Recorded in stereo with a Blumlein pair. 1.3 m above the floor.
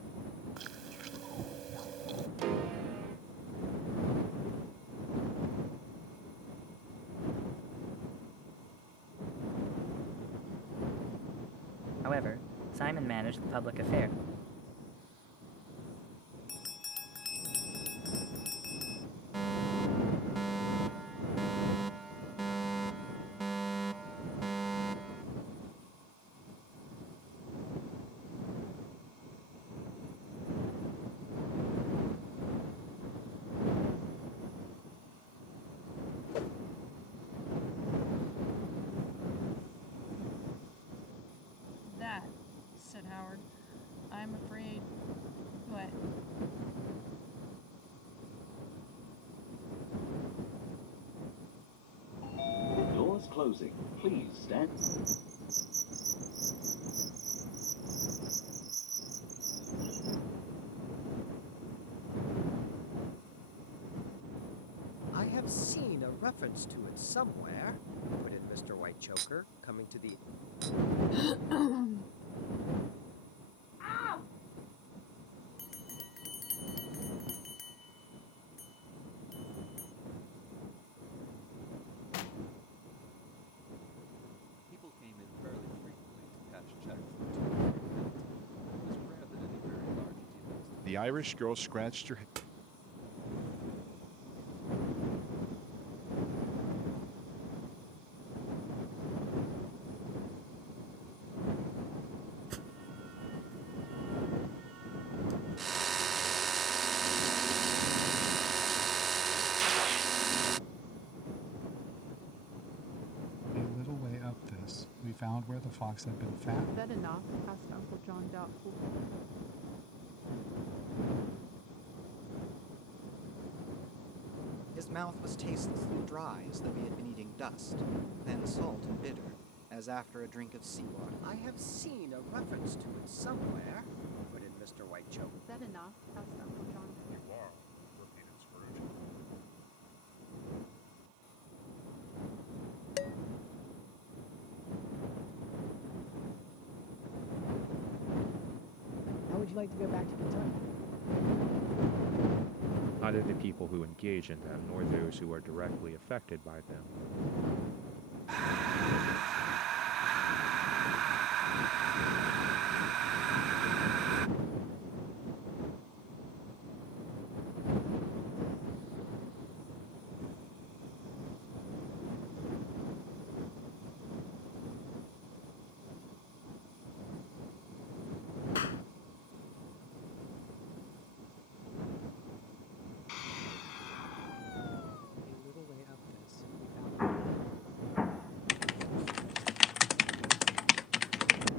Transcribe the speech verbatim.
However, Simon managed the public affair. That, said Howard. I'm afraid... what? Doors closing. Please stand... I have seen a reference to it somewhere, put in Mister Whitechoker, coming to the... Ow! People came in fairly frequently to cash checks into the account. It was rare that any very large dealings... The Irish girl scratched her head. Found where the fox had been found. Is that enough? asked Uncle John doubtful. His mouth was tastelessly dry, as though he had been eating dust, then salt and bitter, as after a drink of seawater. I have seen a reference to it somewhere, put in Mister Whitechoker. Is that enough? asked Uncle John. You are, repeated Scrooge. Would you like to go back to Kentucky? Either the people who engage in them, nor those who are directly affected by them.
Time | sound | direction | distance
0.6 | chewing | 30° right | ?
2.4 | a piano | 35° right | ?
12.0 | a man speaking | 30° right | ?
16.5 | a bell | 15° left | ?
19.3 | a fire alarm | 10° right | ?
36.3 | a whoosh | 45° left | ?
41.8 | a woman speaking | 10° left | ?
52.2 | a sliding door | 55° left | ?
54.8 | a bird | 20° right | ?
65.1 | a man speaking | 70° left | ?
69.2 | a clink | 30° right | ?
71.1 | throat clearing | 35° left | ?
73.8 | a shout | 40° left | ?
75.6 | a bell | 15° left | ?
82.1 | knocking | 50° left | ?
84.7 | a man speaking | 10° right | ?
90.8 | a man speaking | 25° right | ?
92.3 | a door slam | 35° right | ?
102.5 | an alarm | 30° right | ?
105.6 | a drill | 20° right | ?
109.6 | a gunshot | 25° right | ?
113.5 | a man speaking | 5° right | ?
116.8 | a woman speaking | 50° right | ?
124.8 | a man speaking | 25° right | ?
131.2 | a man speaking | 55° right | ?
135.5 | a woman speaking | straight ahead | ?
137.1 | a man speaking | 60° left | ?
143.0 | dishes clattering | 35° left | ?
149.3 | a man speaking | 30° left | ?
153.0 | a man speaking | 35° right | ?
158.3 | breathing | 30° right | ?
178.6 | a clap | 65° left | ?
183.1 | a scream | 40° left | ?
185.2 | a man speaking | 35° left | ?
187.0 | an explosion | 10° left | ?
188.5 | writing | 25° left | ?